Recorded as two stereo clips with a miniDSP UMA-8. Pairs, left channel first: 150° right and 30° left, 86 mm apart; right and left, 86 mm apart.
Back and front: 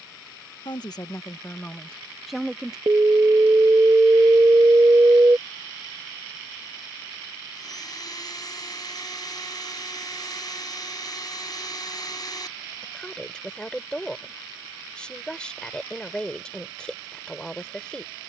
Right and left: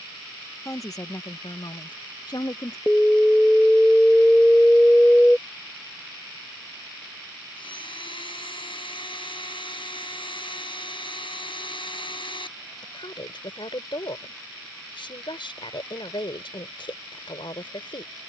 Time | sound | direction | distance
0.7 | a woman speaking | 145° right | ?
2.9 | an alarm | 15° right | ?
7.5 | a blender | 110° right | ?
12.8 | a woman speaking | 70° right | ?